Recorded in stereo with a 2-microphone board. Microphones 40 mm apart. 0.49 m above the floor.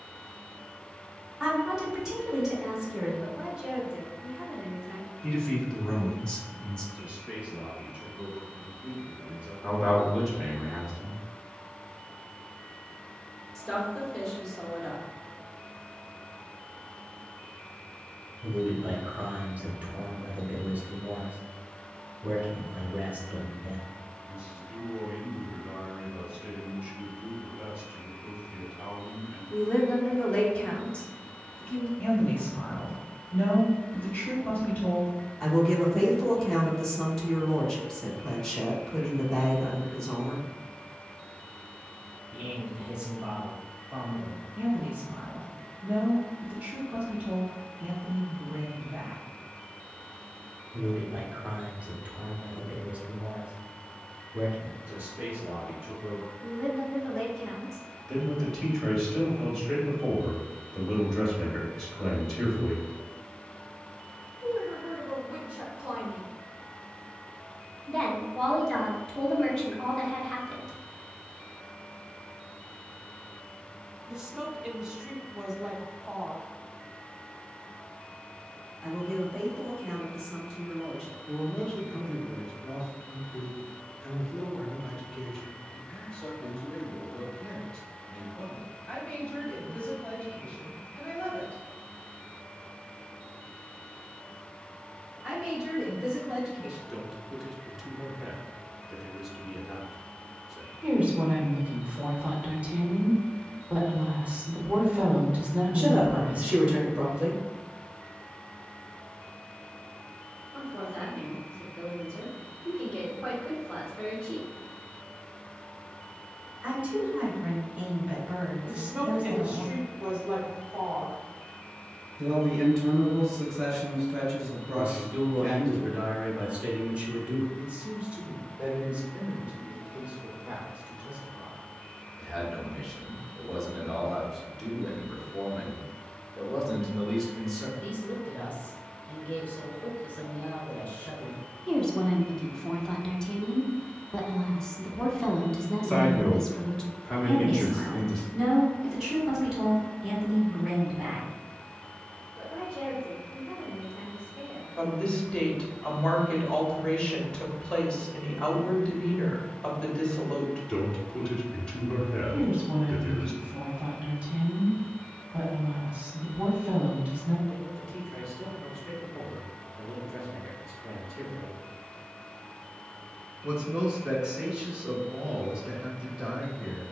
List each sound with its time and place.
1.4 s a woman speaking: 10° right (ahead or behind), 1.7 m
3.2 s a woman speaking: 25° right (ahead or behind), 0.9 m
5.2 s a man speaking: 20° left (ahead or behind), 0.7 m
6.9 s a man speaking: 30° right (ahead or behind), 1.8 m
9.6 s a man speaking: 10° right (ahead or behind), 1.6 m
13.6 s a woman speaking: 5° left (ahead or behind), 1.4 m
18.4 s a man speaking: 45° right (ahead or behind), 1.2 m
24.3 s a man speaking: 25° right (ahead or behind), 1.9 m
29.5 s a woman speaking: 25° left (ahead or behind), 0.7 m
32.0 s a woman speaking: 40° left (ahead or behind), 1.0 m
35.4 s a woman speaking: 10° left (ahead or behind), 1.2 m
42.3 s a man speaking: 25° right (ahead or behind), 1.3 m
44.6 s a woman speaking: 40° right (ahead or behind), 0.8 m
50.7 s a man speaking: 40° right (ahead or behind), 0.9 m
54.9 s a man speaking: 35° right (ahead or behind), 0.9 m
56.4 s a woman speaking: 5° left (ahead or behind), 0.9 m
58.1 s a man speaking: 5° left (ahead or behind), 1.8 m
64.4 s a woman speaking: 30° right (ahead or behind), 1.4 m
67.9 s a woman speaking: 10° left (ahead or behind), 1.1 m
74.1 s a woman speaking: 15° right (ahead or behind), 0.6 m
78.8 s a woman speaking: centre (ahead or behind), 1.7 m
81.3 s a man speaking: 15° left (ahead or behind), 0.9 m
85.7 s a man speaking: 5° left (ahead or behind), 1.8 m
88.9 s a woman speaking: 30° left (ahead or behind), 1.2 m
95.2 s a woman speaking: 15° right (ahead or behind), 0.9 m
96.9 s a man speaking: 5° right (ahead or behind), 0.8 m
100.8 s a woman speaking: 35° right (ahead or behind), 1.2 m
105.7 s a woman speaking: 25° right (ahead or behind), 1.6 m
110.5 s a woman speaking: 20° left (ahead or behind), 1.2 m
116.6 s a woman speaking: 35° right (ahead or behind), 1.4 m
118.6 s a woman speaking: 30° right (ahead or behind), 1.5 m
122.2 s a man speaking: 5° left (ahead or behind), 2.0 m
124.8 s a man speaking: 30° right (ahead or behind), 1.0 m
127.6 s a man speaking: 30° right (ahead or behind), 1.0 m
132.2 s a man speaking: 5° left (ahead or behind), 1.3 m
137.8 s a woman speaking: 30° left (ahead or behind), 1.1 m
141.7 s a woman speaking: 15° left (ahead or behind), 0.7 m
145.8 s a man speaking: 10° left (ahead or behind), 1.0 m
147.2 s a woman speaking: 10° right (ahead or behind), 1.8 m
152.4 s a woman speaking: 20° left (ahead or behind), 1.1 m
154.8 s a woman speaking: 15° left (ahead or behind), 1.5 m
160.7 s a man speaking: 20° left (ahead or behind), 0.9 m
162.3 s a woman speaking: 35° right (ahead or behind), 1.5 m
167.5 s a man speaking: 10° left (ahead or behind), 1.0 m
173.4 s a man speaking: 20° right (ahead or behind), 1.4 m